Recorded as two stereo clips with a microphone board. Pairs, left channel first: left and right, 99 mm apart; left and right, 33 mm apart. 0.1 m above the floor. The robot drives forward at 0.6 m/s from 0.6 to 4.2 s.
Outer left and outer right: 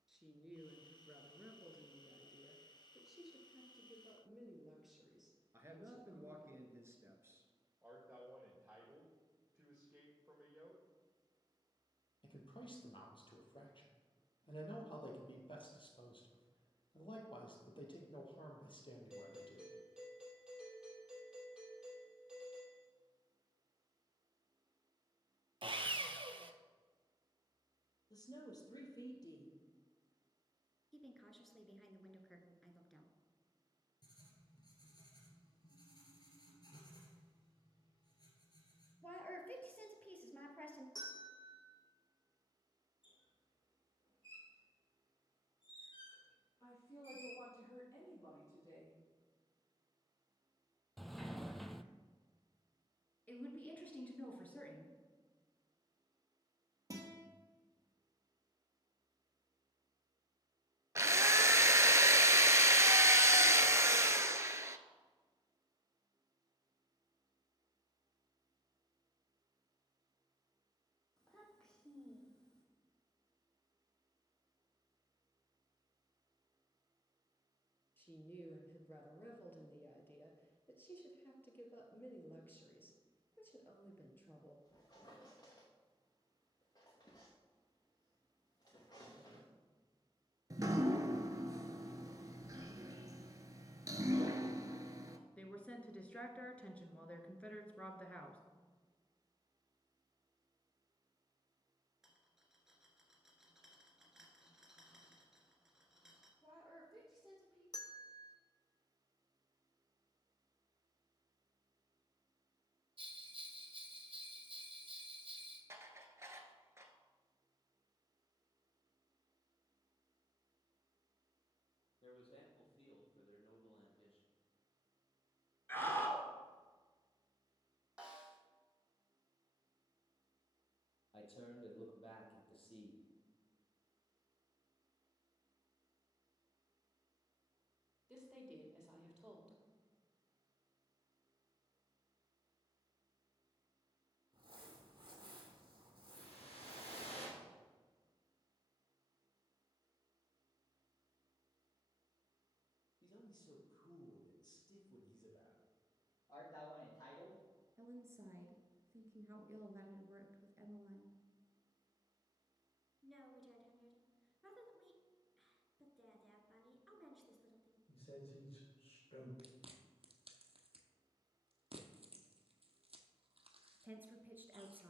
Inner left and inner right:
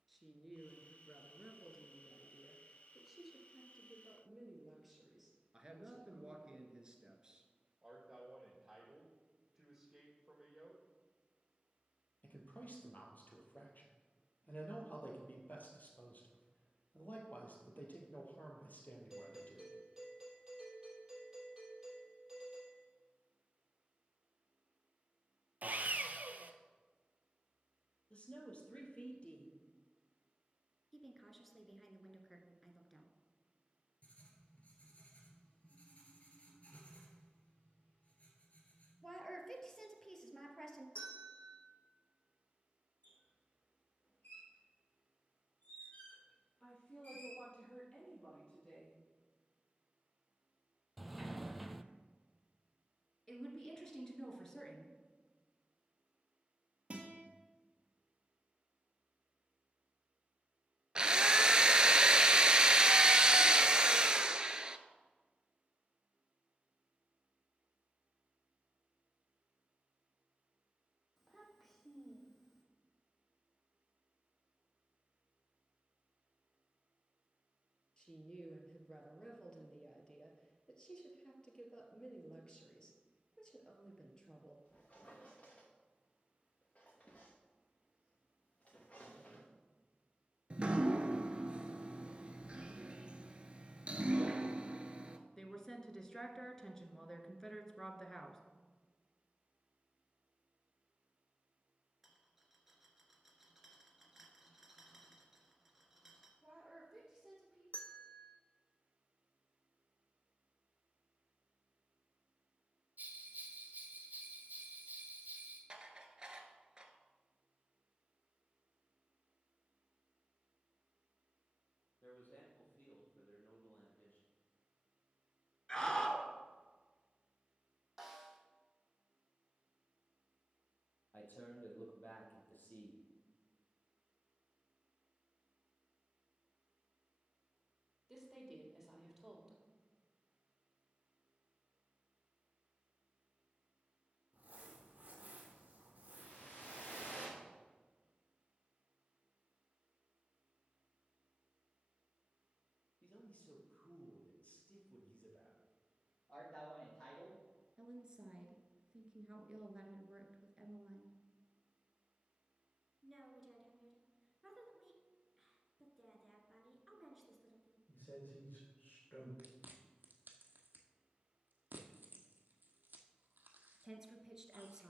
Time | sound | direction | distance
0.1 | a woman speaking | 5° right (ahead or behind) | 1.3 m
5.5 | a man speaking | 25° right (ahead or behind) | 1.4 m
7.8 | a man speaking | 10° right (ahead or behind) | 3 m
12.2 | a man speaking | 55° left (ahead or behind) | 2 m
19.1 | a doorbell | 5° right (ahead or behind) | 4 m
25.6 | sawing | 60° right (ahead or behind) | 0.8 m
28.1 | a woman speaking | 40° left (ahead or behind) | 2 m
30.9 | a woman speaking | centre (ahead or behind) | 1.1 m
34.0 | writing | 45° left (ahead or behind) | 2 m
39.0 | a woman speaking | 15° left (ahead or behind) | 1.7 m
41.0 | a bell | 40° left (ahead or behind) | 5 m
43.0 | a squeak | 50° left (ahead or behind) | 4.5 m
46.6 | a woman speaking | 30° left (ahead or behind) | 3.5 m
51.0 | a sliding door | centre (ahead or behind) | 0.5 m
53.3 | a woman speaking | 15° left (ahead or behind) | 1.8 m
56.9 | a guitar | 35° right (ahead or behind) | 1.7 m
61.0 | a drill | 30° right (ahead or behind) | 0.5 m
71.2 | a child speaking | 5° left (ahead or behind) | 3 m
78.0 | a woman speaking | 20° left (ahead or behind) | 2 m
84.7 | a squeak | 40° left (ahead or behind) | 2.5 m
90.5 | dripping | 35° right (ahead or behind) | 0.8 m
95.4 | a woman speaking | 15° left (ahead or behind) | 1.1 m
102.0 | a rattle | 5° right (ahead or behind) | 1.8 m
106.4 | a woman speaking | centre (ahead or behind) | 4 m
107.7 | a bell | 40° left (ahead or behind) | 1.1 m
113.0 | a bell | 55° right (ahead or behind) | 1.6 m
115.7 | dishes clattering | 25° right (ahead or behind) | 1.1 m
122.0 | a man speaking | 70° left (ahead or behind) | 3.5 m
125.7 | a scream | 20° left (ahead or behind) | 1.2 m
128.0 | a snare drum | 10° right (ahead or behind) | 2 m
131.1 | a man speaking | 65° left (ahead or behind) | 2.5 m
138.1 | a woman speaking | 5° right (ahead or behind) | 3 m
144.3 | crumpling | 45° right (ahead or behind) | 2.0 m
146.2 | a whoosh | 75° left (ahead or behind) | 3.5 m
153.0 | a man speaking | 45° left (ahead or behind) | 2.5 m
156.3 | a man speaking | 35° left (ahead or behind) | 5 m
157.8 | a woman speaking | 25° right (ahead or behind) | 1.3 m
163.0 | a woman speaking | centre (ahead or behind) | 1.6 m
167.9 | a man speaking | 70° left (ahead or behind) | 4.5 m
169.4 | chewing | 70° right (ahead or behind) | 1.2 m
173.8 | a woman speaking | 20° right (ahead or behind) | 1.3 m